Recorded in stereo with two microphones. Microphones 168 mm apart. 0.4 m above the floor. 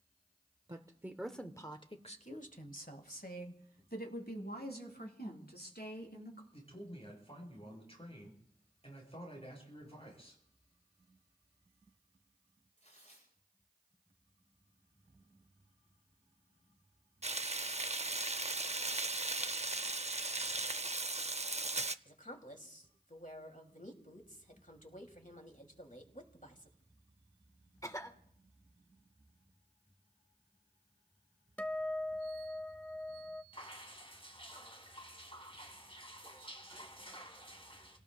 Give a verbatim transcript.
But the earthen pot excused himself, saying that it would be wiser for him to stay in the car. You told me I'd find you on the train, and I thought I'd ask your advice. His accomplice, the wearer of the neat boots, had come to wait for him on the edge of the lake with the bison.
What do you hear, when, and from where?
0.7 s a woman speaking: 30° right (ahead or behind), 1.1 m; by 6.4 s 75° left (ahead or behind), 5 m
6.5 s a man speaking: 35° left (ahead or behind), 7.5 m
12.8 s tearing paper: 45° left (ahead or behind), 8.5 m
17.2 s frying: 40° right (ahead or behind), 0.5 m
22.1 s a woman speaking: 55° left (ahead or behind), 2.5 m
27.8 s a cough: 20° left (ahead or behind), 1.3 m
31.6 s a guitar: 10° left (ahead or behind), 0.7 m
33.5 s dripping: 35° left (ahead or behind), 1.9 m